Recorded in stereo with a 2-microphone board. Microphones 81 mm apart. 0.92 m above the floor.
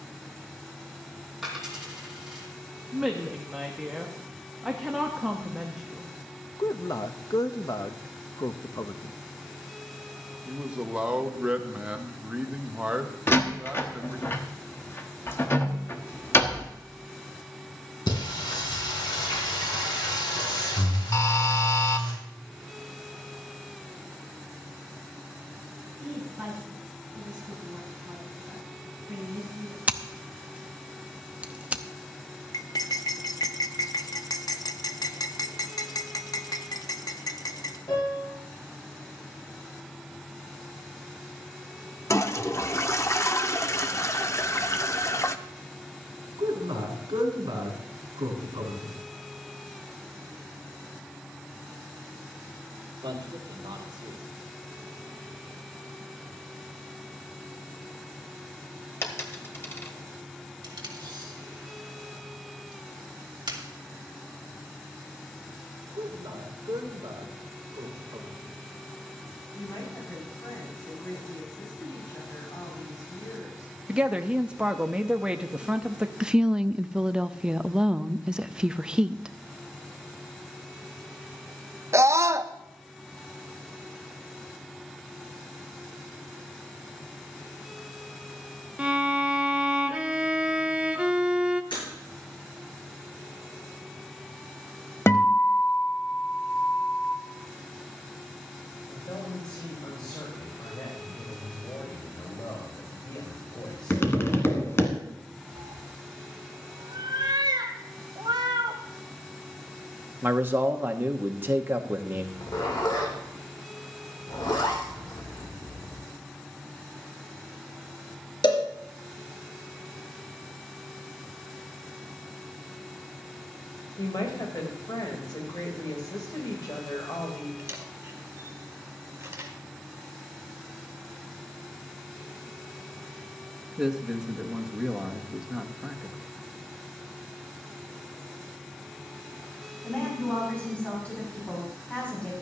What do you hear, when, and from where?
1.4 s a dropped coin: centre (ahead or behind), 7.5 m
2.9 s a woman speaking: 5° right (ahead or behind), 1.1 m
6.6 s a man speaking: 50° left (ahead or behind), 0.8 m
10.4 s a man speaking: 15° right (ahead or behind), 1.2 m
13.3 s a door slam: 30° left (ahead or behind), 1.2 m
18.1 s singing: 65° left (ahead or behind), 4 m
21.1 s a buzzer: 35° left (ahead or behind), 0.7 m
26.0 s a woman speaking: centre (ahead or behind), 7.5 m
29.9 s scissors: 15° right (ahead or behind), 0.7 m
32.5 s cutlery clinking: 50° left (ahead or behind), 0.6 m
37.9 s a piano: 85° left, 8.5 m
42.1 s a toilet flushing: 35° left (ahead or behind), 0.6 m
46.4 s a man speaking: 80° right, 4 m
53.0 s a man speaking: 75° right (ahead or behind), 2.5 m
59.0 s a dropped coin: 30° left (ahead or behind), 1.7 m
60.6 s tape being pulled: 65° right (ahead or behind), 2 m
65.9 s a man speaking: 65° right (ahead or behind), 3 m
69.5 s a woman speaking: 45° left (ahead or behind), 6.5 m
73.9 s a man speaking: 15° right (ahead or behind), 0.8 m
76.2 s a woman speaking: 10° right (ahead or behind), 0.6 m
81.9 s a scream: 35° right (ahead or behind), 0.5 m
88.8 s a violin: 15° right (ahead or behind), 0.8 m
91.7 s breaking glass: 85° left, 8.5 m
95.1 s a guitar: 35° left (ahead or behind), 1.0 m
98.9 s a man speaking: 60° left (ahead or behind), 4 m
103.9 s tapping: 30° left (ahead or behind), 1.5 m
105.5 s a cat meowing: 65° right (ahead or behind), 1.4 m
110.2 s a man speaking: 25° right (ahead or behind), 1.1 m
112.3 s a zipper: 65° left (ahead or behind), 3 m
118.4 s a cowbell: 75° left (ahead or behind), 3 m
124.0 s a woman speaking: 55° left (ahead or behind), 3.5 m
127.6 s a camera shutter: 35° right (ahead or behind), 1.9 m
133.8 s a man speaking: 10° right (ahead or behind), 1.6 m
139.8 s a woman speaking: 15° left (ahead or behind), 6.5 m